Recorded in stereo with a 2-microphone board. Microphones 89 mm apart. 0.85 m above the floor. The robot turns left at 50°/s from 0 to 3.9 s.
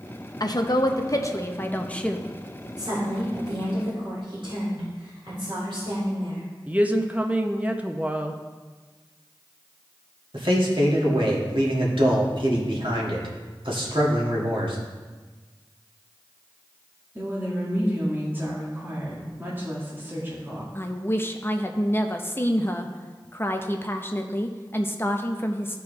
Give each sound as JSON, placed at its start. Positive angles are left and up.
{"t": 0.4, "sound": "a woman speaking", "azimuth_deg": 95, "distance_m": 0.7}
{"t": 2.8, "sound": "a woman speaking", "azimuth_deg": -60, "distance_m": 3.5}
{"t": 6.7, "sound": "a woman speaking", "side_deg": -15, "distance_m": 0.7}
{"t": 10.3, "sound": "a man speaking", "side_deg": -70, "distance_m": 1.8}
{"t": 17.1, "sound": "a woman speaking", "side_deg": -25, "distance_m": 1.6}
{"t": 20.8, "sound": "a woman speaking", "side_deg": 25, "distance_m": 0.6}